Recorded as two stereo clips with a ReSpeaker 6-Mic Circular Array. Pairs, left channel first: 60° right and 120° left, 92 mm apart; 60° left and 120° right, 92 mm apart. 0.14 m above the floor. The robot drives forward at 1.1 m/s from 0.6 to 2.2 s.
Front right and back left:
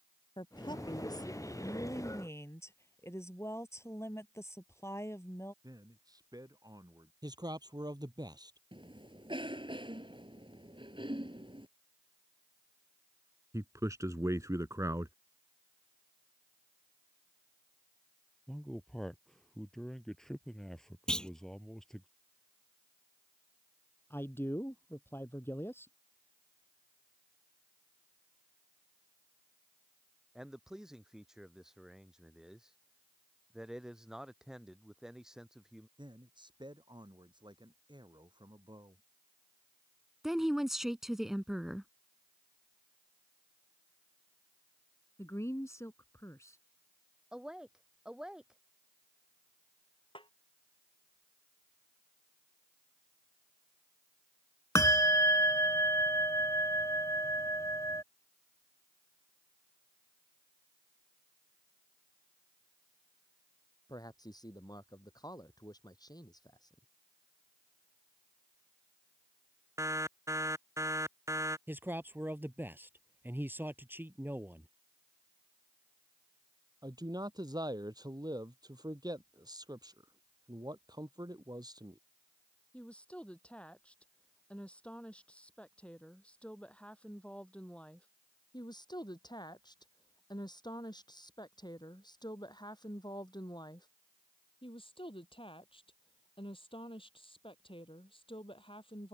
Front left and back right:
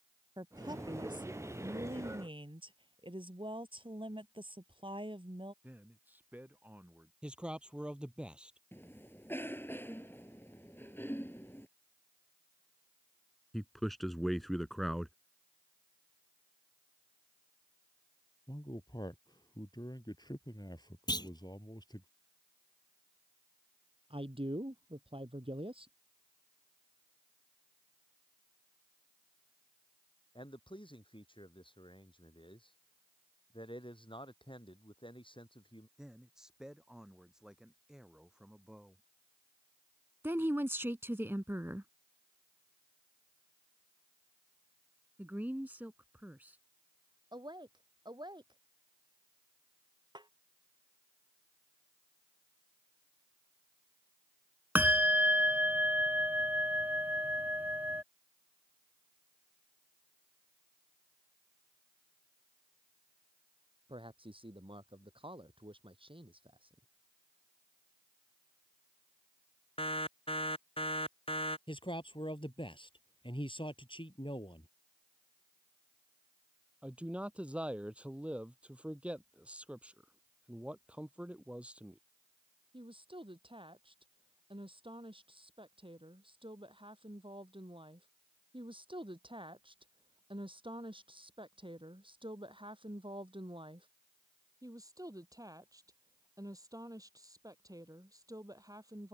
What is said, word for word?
For puppies, weaning means it is well to limit the supply of milk. Then it sped onward. His crops were of the best. He pushed his way through the crowd. Mungo Park, who during a trip in Africa was almost... Ex I do, replied Virgilius. And the pleasing feature of this arrangement is that it is not attended with any sense of humor. Then it sped onwards like an arrow from a bow. Then he went straight to the emperor. The green silk purse. Awake! Awake! Perhaps you see the mark of the collar to which my chain is fastened. His crops were of the best, and he sought to cheat no one. I do not desire to live to forget this scripture, and what comfort it was to me. He was still detached, an astonished spectator, still but half involved in life. He was still detached, an astonished spectator, still but half involved in life. He was still detached, an astonished spectator, still but half involved.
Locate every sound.
0.4 s a woman speaking: 85° right; by 5.5 s 115° right
5.6 s a man speaking: 170° left
7.2 s a man speaking: 160° left
8.7 s a cough: 125° left
13.5 s a man speaking: 145° left
18.5 s a man speaking: 25° left
21.1 s a clunk: 20° left
24.1 s a man speaking: 125° right
30.4 s a man speaking: 35° left
36.0 s a man speaking: 155° left
40.2 s a woman speaking: 155° right
45.2 s a woman speaking: 65° right
47.3 s a woman speaking: 155° right
50.1 s a snare drum: 85° right
54.8 s a bell: 65° right
63.9 s a man speaking: 105° right
69.8 s an alarm: 65° left
71.7 s a man speaking: 55° left
76.8 s a man speaking: 165° left
82.7 s a woman speaking: 135° right
88.5 s a woman speaking: 100° right
94.6 s a woman speaking: 70° right